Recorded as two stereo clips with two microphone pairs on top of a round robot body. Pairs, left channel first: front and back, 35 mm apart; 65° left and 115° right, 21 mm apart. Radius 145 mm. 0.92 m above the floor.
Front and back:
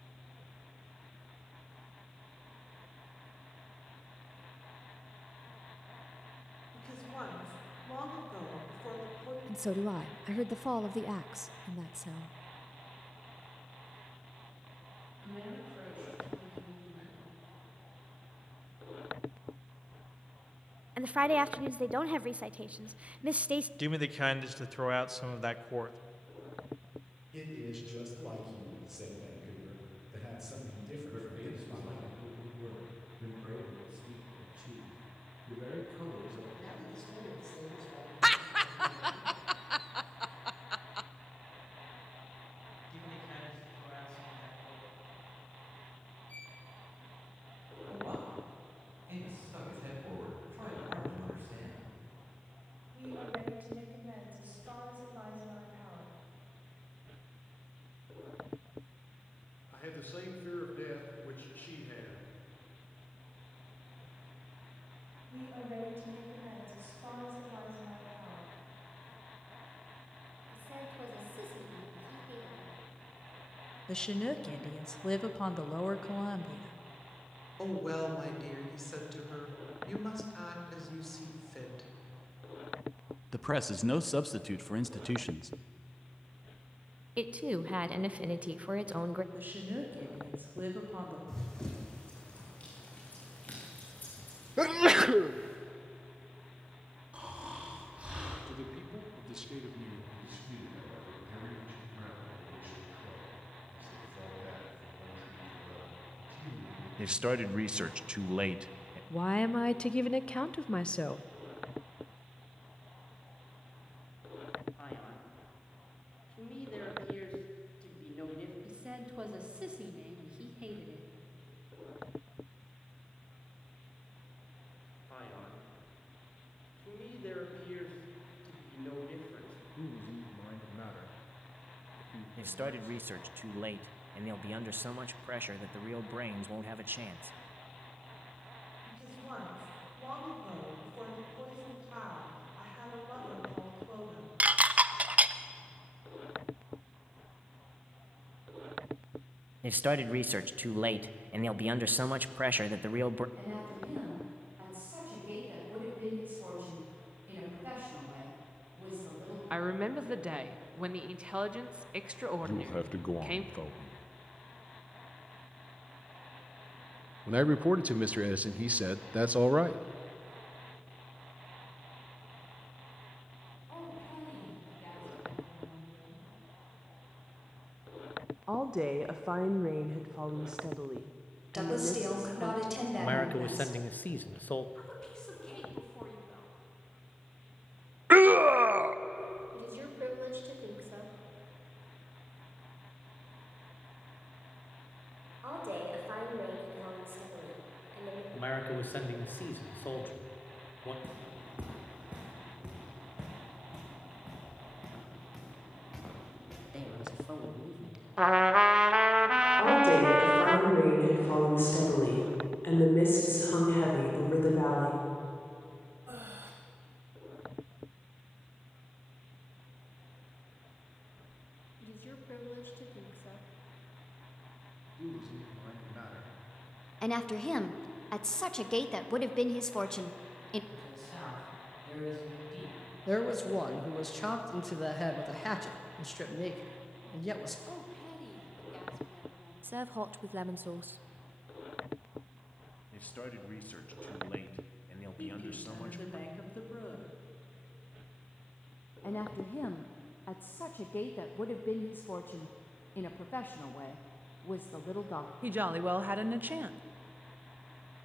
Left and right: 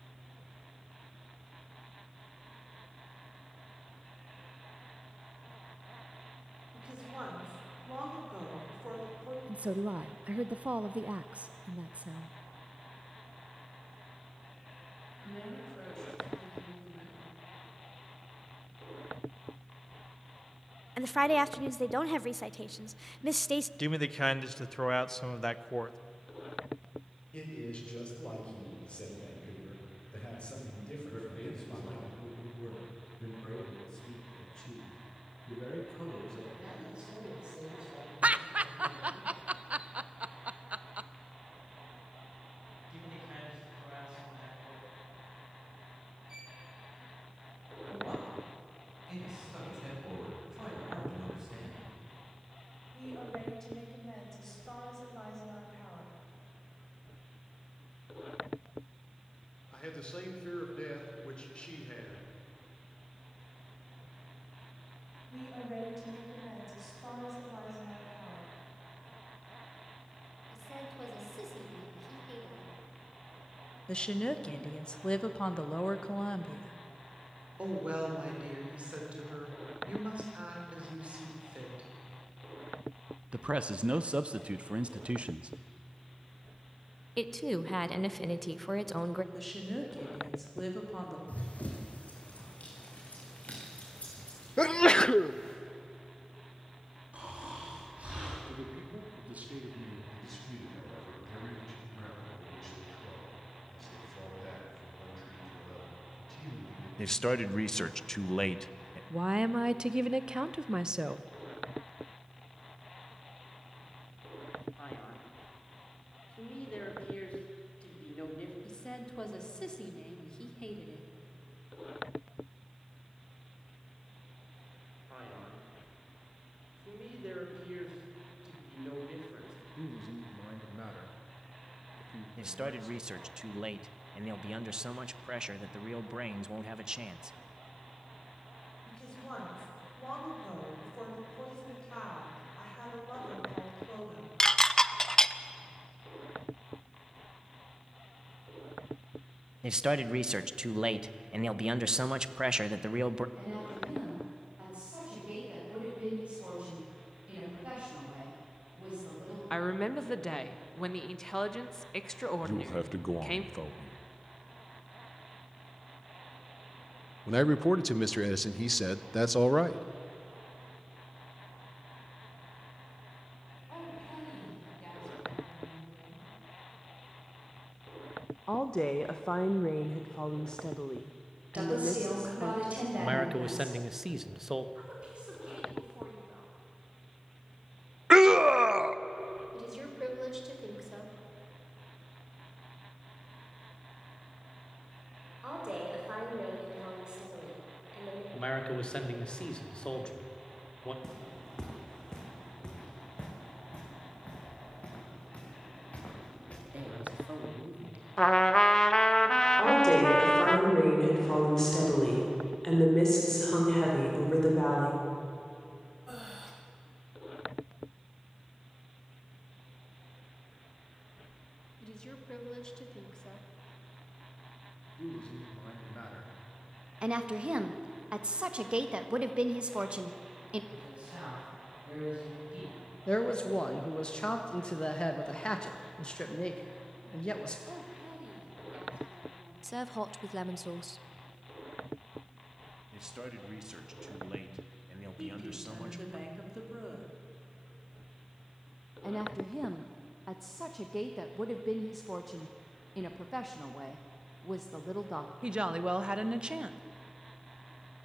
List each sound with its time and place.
6.7 s a woman speaking: 65° right, 4.5 m
9.5 s a woman speaking: 100° right, 0.5 m
15.2 s a woman speaking: 130° left, 7.5 m
21.0 s a woman speaking: 140° left, 0.6 m
23.8 s a man speaking: 100° left, 0.9 m
27.3 s a man speaking: 100° left, 6 m
31.1 s a man speaking: 125° left, 9.5 m
36.6 s a man speaking: 65° right, 10 m
38.2 s laughter: 95° right, 0.6 m
42.9 s a man speaking: 60° right, 8.5 m
46.3 s a violin: 45° right, 4 m
47.9 s a man speaking: straight behind, 8.5 m
52.9 s a woman speaking: 140° left, 5.5 m
59.7 s a man speaking: 30° left, 4 m
65.3 s a woman speaking: 165° left, 6.5 m
70.5 s a woman speaking: 150° left, 4.5 m
73.9 s a woman speaking: 65° left, 1.4 m
77.6 s a woman speaking: 80° right, 4 m
83.3 s a man speaking: 85° right, 0.8 m
87.2 s a woman speaking: 135° left, 1.3 m
89.3 s a woman speaking: 150° left, 2.5 m
91.3 s running footsteps: 80° left, 2.5 m; by 95.5 s 40° left, 5.5 m
94.6 s a sneeze: 110° left, 0.6 m
97.1 s snoring: 125° right, 8.5 m
98.5 s a man speaking: 105° right, 2.5 m
100.1 s a man speaking: 145° left, 9.5 m
107.0 s a man speaking: 120° left, 1.0 m
109.1 s a woman speaking: 50° right, 0.9 m
114.8 s a man speaking: 60° left, 4 m
118.6 s a woman speaking: 120° left, 2.5 m
125.1 s a man speaking: 55° right, 3.5 m
129.8 s a man speaking: 15° right, 1.6 m
132.4 s a man speaking: 175° right, 0.7 m
138.9 s a woman speaking: 120° left, 6 m
144.4 s dishes clattering: 130° left, 0.6 m
149.6 s a man speaking: 175° right, 1.1 m
153.4 s a woman speaking: 145° right, 5 m
159.5 s a woman speaking: 125° left, 1.4 m
162.4 s a man speaking: 25° left, 1.1 m
167.3 s a man speaking: 140° left, 0.8 m
173.7 s a woman speaking: 25° left, 7.5 m
178.5 s a woman speaking: 110° left, 1.0 m
181.5 s a woman speaking: 100° right, 5 m
183.0 s a man speaking: 35° right, 1.0 m
184.8 s a woman speaking: 70° right, 3.5 m
188.1 s a scream: straight behind, 0.8 m
189.5 s a woman speaking: 170° left, 3.5 m
195.4 s a woman speaking: 165° right, 5 m
198.3 s a man speaking: 30° left, 2.5 m
201.0 s footsteps: 150° left, 3 m; by 206.6 s 90° left, 6.5 m
206.7 s a man speaking: 110° right, 2.5 m
208.2 s a trumpet: 115° left, 1.2 m
209.6 s a woman speaking: 5° left, 4.5 m
216.1 s breathing: 175° left, 1.2 m
221.8 s a woman speaking: 15° left, 2.5 m
225.0 s a man speaking: 105° left, 3 m
227.0 s a woman speaking: 70° right, 1.6 m
230.7 s a man speaking: 80° right, 8.5 m
233.1 s a man speaking: 85° left, 1.7 m
237.7 s a woman speaking: 75° right, 3.5 m
239.6 s a woman speaking: 160° left, 0.7 m
242.9 s a man speaking: 45° right, 1.7 m
245.2 s a woman speaking: 40° right, 3 m
249.0 s a woman speaking: 10° right, 1.2 m
255.4 s a woman speaking: 160° right, 1.2 m